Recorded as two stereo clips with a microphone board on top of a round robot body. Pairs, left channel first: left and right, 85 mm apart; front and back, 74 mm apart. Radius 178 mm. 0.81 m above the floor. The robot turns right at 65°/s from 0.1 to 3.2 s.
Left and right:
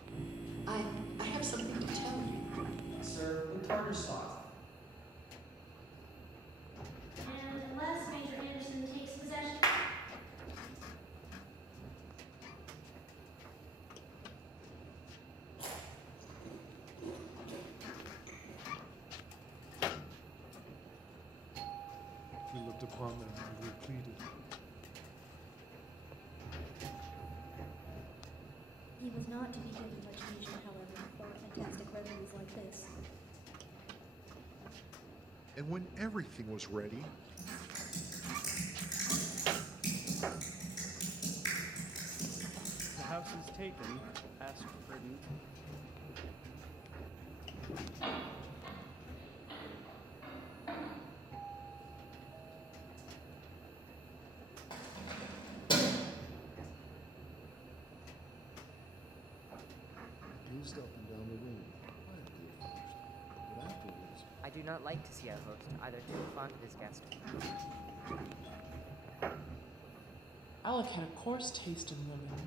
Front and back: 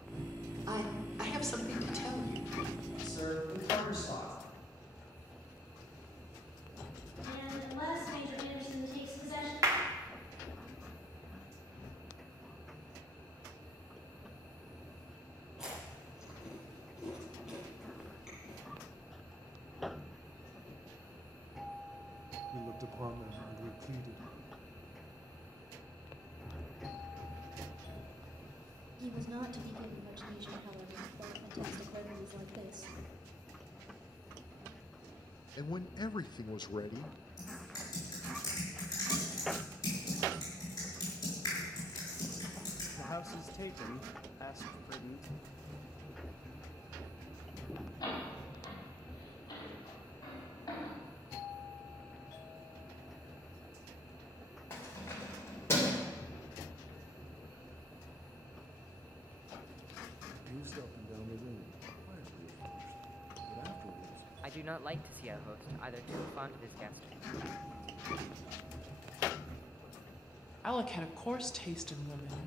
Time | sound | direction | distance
0.7 | a woman speaking | 135° right | 3 m
3.0 | a woman speaking | 35° left | 7.5 m
7.2 | a woman speaking | 45° left | 9 m
9.6 | a clap | 135° left | 2 m
15.6 | chewing | 100° left | 8 m
22.5 | a man speaking | 170° left | 0.8 m
29.0 | a woman speaking | 160° left | 1.9 m
35.6 | a man speaking | 5° left | 0.6 m
37.4 | typing on a keyboard | 50° left | 8 m
43.0 | a man speaking | 20° right | 0.7 m
48.0 | a door slam | 40° left | 6 m
54.7 | keys jangling | 60° left | 3 m
60.3 | a man speaking | 125° left | 0.9 m
64.4 | a man speaking | 125° right | 0.8 m
66.1 | a whoosh | 55° left | 4.5 m
70.6 | a woman speaking | 80° left | 1.3 m